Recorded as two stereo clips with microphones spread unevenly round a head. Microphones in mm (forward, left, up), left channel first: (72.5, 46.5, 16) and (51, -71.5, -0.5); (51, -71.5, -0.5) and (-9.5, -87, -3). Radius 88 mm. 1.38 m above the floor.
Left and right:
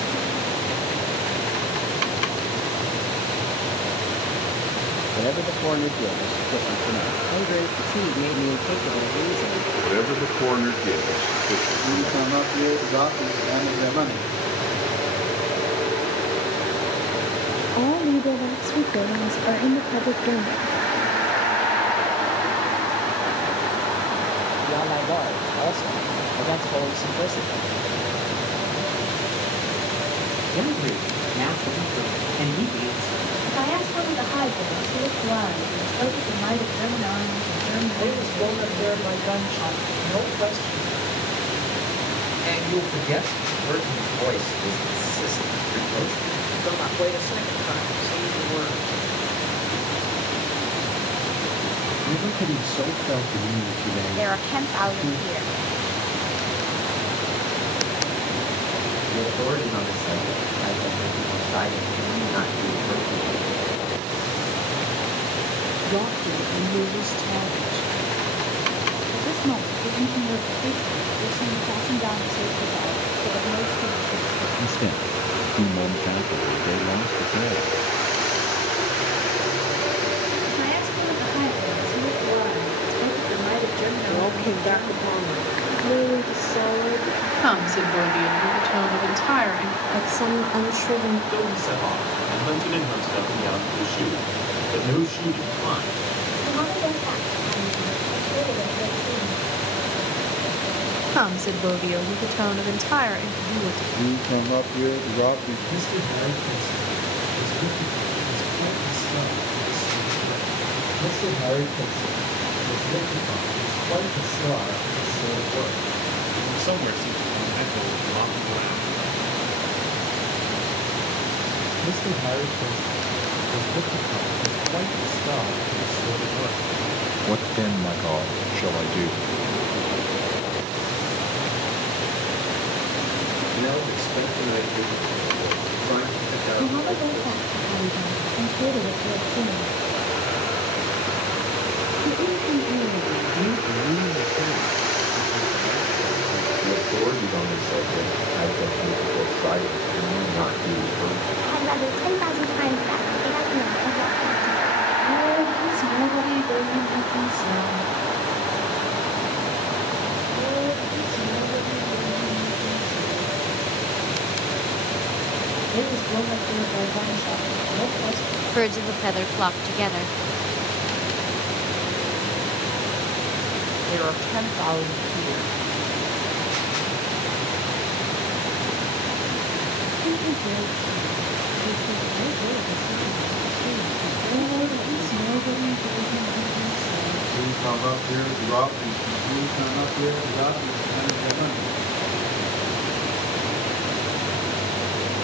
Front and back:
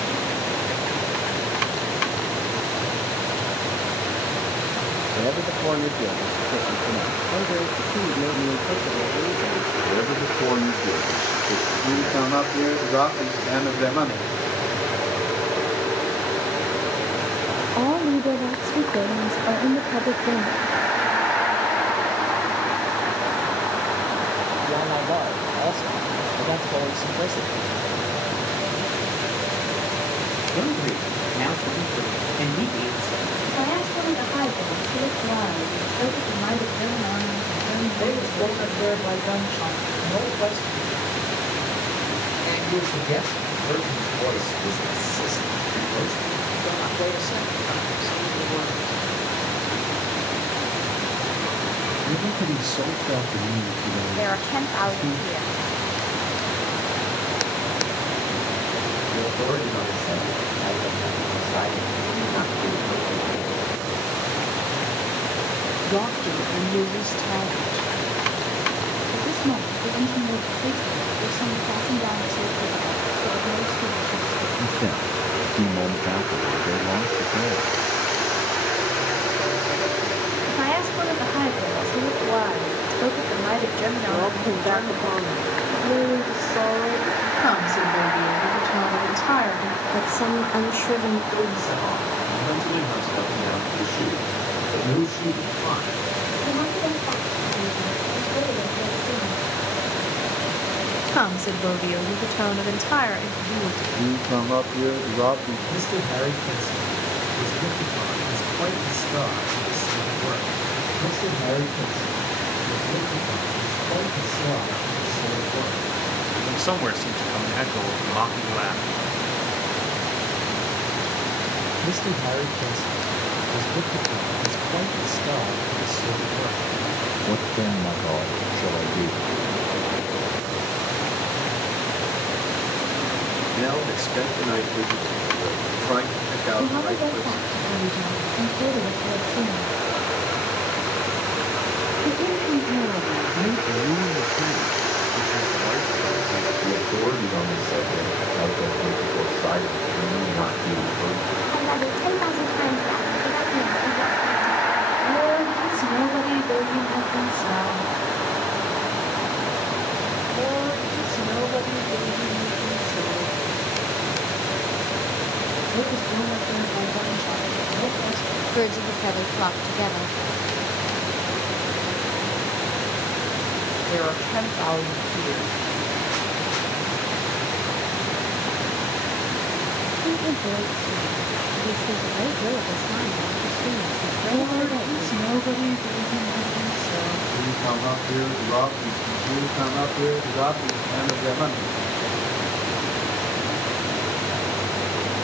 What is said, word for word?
Wherever the corner gives, kiss me tonight. Andre, the food made me impeccably easy. Wherever the corner gives, kiss me. You come up here to doctors and their money. All Leader Wax recordings are in the public domain. The online bar also presents holy simplicity. Young Greek, now twenty-three, and he beats. I asked one of the highboys who looked alive and spoke with the might of German armies and German they was blown up there by gunshot, no question. And you'll forget Bertram's voice was insistent. But not wait a second time, some of the words. Never could he so felt the need today. There are ten thousand here. The authority on the Senate has been decided not to be appropriate. Doctor and Missus Talbot. At this moment, the engineer of the Patriot was seen flashing down the safety valve so that no student should escape. Instead, a few moments afterward, they lost the trail. I asked one of the highboys who looked wise and spoke with the might of German armies. All came back upon them. Wearied, sorrowed. Come, said Beauville, with a tone of entire inquiry. Like some unshriven. So he set off, and hunted and hunted up and down for a shoe. But no shoe did he find. The mother went back to Paris and told her what he had seen. Come, said Beauville, with a tone of entire incredulity. You come up here to rob me. Mister Harry Kinsey was looked upon as quite a star for this sort of work. Mister Harry Kinsey was looked upon as quite a star for this sort of work. From somewhere seemed to come an echo of mocking laughter. Mister Harry Kinsey was looked upon as quite a star for this sort of work. What then, my God, shall I do? Nell had spent the night ignorantly already, trying to pick out the right place. The mother went back to Paris and told her what she had seen. For ancient heraldry, the ruling tree, which was the light director, the authorities on this subject had been heretofore silent and need not be referred to. I'd rather ten thousand times rather get up now and walk back to them. Lord, he's nobody big but himself. Lord, he's nobody big but himself. They was blown up there by gunshot, no question. Birds of a feather flock together. There are ten thousand here. Kate enjoyed swimming, but he spent a great deal of his time along the streams that threaded his way. He's nobody big but himself. You come up here to rob me. You come up here to rob me and of their money.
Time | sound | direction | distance
5.2 | a man speaking | 140° left | 0.7 m
7.3 | a man speaking | 80° left | 0.6 m
9.8 | a man speaking | 5° left | 2.0 m
11.8 | a man speaking | 55° right | 3.5 m
17.8 | a woman speaking | 130° left | 0.5 m
24.7 | a man speaking | 150° left | 0.7 m
30.5 | a man speaking | 35° right | 3 m
33.5 | a woman speaking | 15° right | 8 m
38.0 | a woman speaking | 30° right | 8.5 m
42.5 | a man speaking | straight ahead | 6 m
46.6 | a man speaking | 5° left | 3 m
52.0 | a man speaking | 175° left | 1.6 m
54.2 | a woman speaking | 35° right | 0.6 m
59.1 | a man speaking | straight ahead | 8 m
65.9 | a woman speaking | 55° right | 1.3 m
69.1 | a woman speaking | 170° left | 1.4 m
74.6 | a man speaking | 125° left | 0.8 m
80.5 | a woman speaking | 110° right | 3 m
84.1 | a woman speaking | 135° left | 1.0 m
87.4 | a woman speaking | 10° right | 3.5 m
89.9 | a woman speaking | 40° right | 1.2 m
91.3 | a man speaking | 10° right | 5 m
96.4 | a woman speaking | straight ahead | 6 m
101.2 | a woman speaking | 35° right | 1.5 m
104.0 | a man speaking | 130° left | 0.6 m
105.7 | a man speaking | 115° right | 4.5 m
111.0 | a man speaking | 10° left | 4.5 m
116.5 | a man speaking | 85° right | 2.5 m
121.8 | a man speaking | straight behind | 1.1 m
127.3 | a man speaking | 10° right | 0.9 m
133.6 | a man speaking | 90° right | 4 m
136.6 | a woman speaking | 165° right | 2.0 m
142.0 | a woman speaking | 125° right | 2.5 m
143.7 | a man speaking | 135° right | 0.8 m
146.6 | a man speaking | 30° right | 6.5 m
151.4 | a woman speaking | 30° right | 2.5 m
155.0 | a woman speaking | 50° right | 5 m
160.3 | a woman speaking | 85° right | 4.5 m
165.7 | a woman speaking | 10° left | 4.5 m
168.6 | a woman speaking | 10° right | 0.7 m
173.9 | a woman speaking | 35° right | 2.5 m
180.0 | a woman speaking | 120° right | 0.9 m
184.2 | a woman speaking | 70° right | 2.5 m
187.3 | a man speaking | 15° right | 8.5 m
189.3 | a man speaking | 115° right | 3.5 m